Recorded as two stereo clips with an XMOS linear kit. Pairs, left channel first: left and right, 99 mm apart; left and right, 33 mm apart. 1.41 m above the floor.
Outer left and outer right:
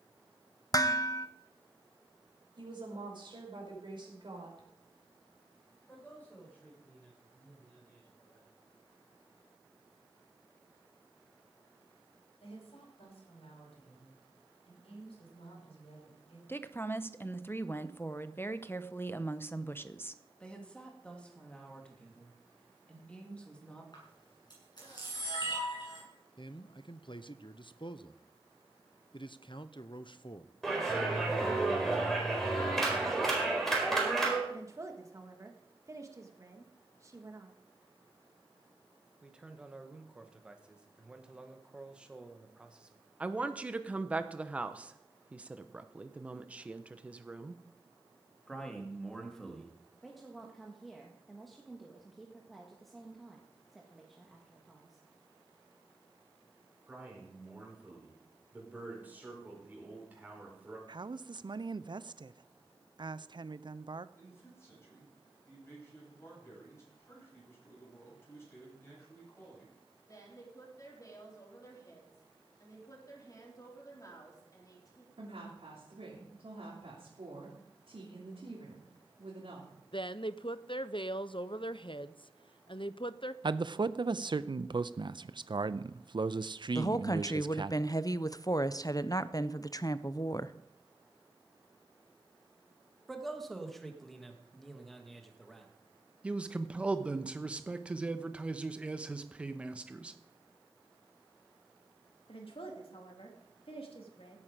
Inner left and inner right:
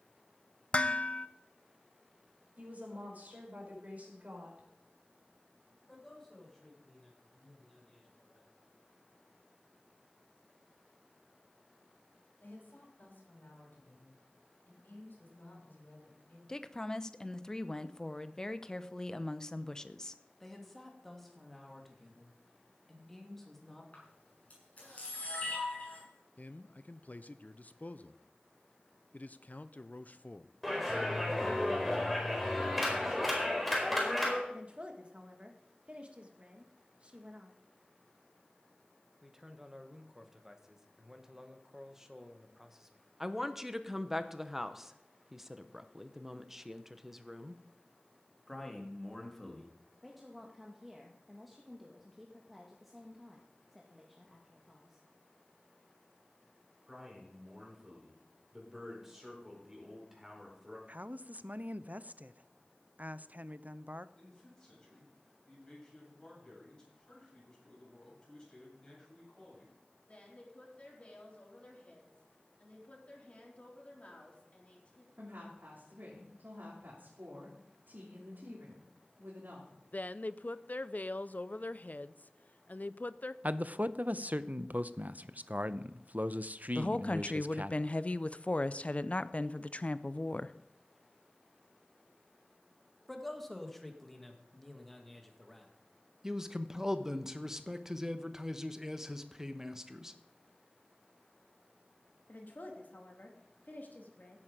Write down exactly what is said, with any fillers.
He was a monster by the grace of God. For those who are treating it, Dick promised, and the three went forward very carefully among some bushes. They had sat thus for an hour together, and Ames was not... Him I can place at your disposal. It is Count de Rochefort. When Ventriloquist, however, finished his grin, she went on. We turned on our Ruhmkorff devices and went along a coral shoal in the process of... I want you to come back to the house, he said abruptly the moment she entered his room. Crying mournfully. Rachel won't come here unless she can do it and keep her pledge at the same time, said Felicia after a pause. Crying mournfully. The bird circled the old tower for... How is this money invested? Asked Henry Dunbar. In the fifth century, the invasion of barbarians partially restored the world to a state of natural equality. Then they put their veils over their heads, and they put their hands over their mouths, and they... From half past three till half past four, tea in the tea room, with an up. Then they put their veils over their heads, and they put their... At the foot of a certain postmaster's garden flows a stream... The whole country would have been heavy with forest had it not been for the tramp of war. Fragoso, shrieked Lena, kneeling on the edge of the raft. He was compelled then to respect his advertisers as his paymasters. The ventriloquist, however, finished his bread.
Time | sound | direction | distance
0.7 | dishes clattering | 40° left (ahead or behind) | 0.6 m
2.6 | a woman speaking | 55° right (ahead or behind) | 5 m
5.9 | a man speaking | 20° left (ahead or behind) | 6.5 m
12.4 | a woman speaking | 85° left | 5.5 m
16.5 | a woman speaking | 25° left (ahead or behind) | 0.7 m
20.4 | a woman speaking | 10° left (ahead or behind) | 2.5 m
23.9 | a camera shutter | 45° left (ahead or behind) | 8 m
26.4 | a man speaking | 55° left (ahead or behind) | 0.7 m
30.6 | a clap | 5° left (ahead or behind) | 4.5 m
34.5 | a woman speaking | 30° right (ahead or behind) | 1.7 m
39.2 | a man speaking | 10° right (ahead or behind) | 1.5 m
43.2 | a woman speaking | 15° right (ahead or behind) | 1.0 m
48.5 | a man speaking | 5° left (ahead or behind) | 2.5 m
50.0 | a woman speaking | centre (ahead or behind) | 1.6 m
56.9 | a man speaking | 15° right (ahead or behind) | 5 m
60.9 | a woman speaking | 50° right (ahead or behind) | 0.5 m
64.2 | a man speaking | 25° left (ahead or behind) | 8.5 m
70.1 | a woman speaking | 35° left (ahead or behind) | 4 m
75.2 | a woman speaking | 75° right (ahead or behind) | 3.5 m
79.9 | a woman speaking | 60° left (ahead or behind) | 0.5 m
83.4 | a man speaking | 50° right (ahead or behind) | 0.6 m
86.8 | a woman speaking | 40° left (ahead or behind) | 0.5 m
93.1 | a man speaking | centre (ahead or behind) | 1.7 m
96.2 | a man speaking | 10° right (ahead or behind) | 1.0 m
102.3 | a woman speaking | 70° left (ahead or behind) | 2.5 m